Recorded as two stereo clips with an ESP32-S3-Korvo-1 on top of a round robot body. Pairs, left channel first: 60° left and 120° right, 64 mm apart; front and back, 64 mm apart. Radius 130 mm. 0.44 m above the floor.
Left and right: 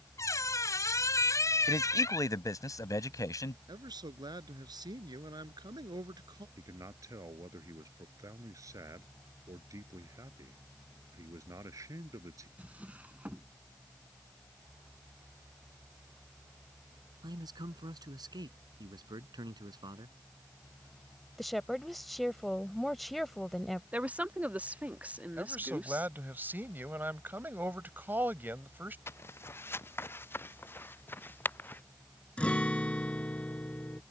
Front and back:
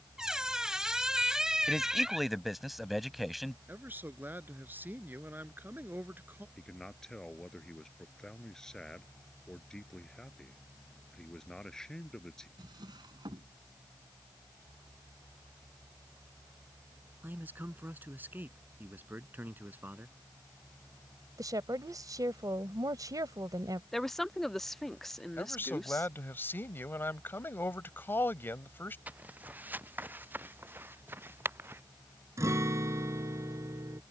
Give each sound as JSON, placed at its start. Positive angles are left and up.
{"t": 0.2, "sound": "a squeak", "azimuth_deg": 100}
{"t": 1.7, "sound": "a man speaking", "azimuth_deg": 90}
{"t": 3.7, "sound": "a man speaking", "azimuth_deg": -120}
{"t": 6.6, "sound": "a man speaking", "azimuth_deg": -80}
{"t": 12.6, "sound": "a drawer", "azimuth_deg": 170}
{"t": 17.2, "sound": "a man speaking", "azimuth_deg": -120}
{"t": 21.4, "sound": "a woman speaking", "azimuth_deg": 150}
{"t": 23.9, "sound": "a woman speaking", "azimuth_deg": -80}
{"t": 25.4, "sound": "a man speaking", "azimuth_deg": -60}
{"t": 29.1, "sound": "footsteps", "azimuth_deg": 110}
{"t": 32.4, "sound": "a guitar", "azimuth_deg": 135}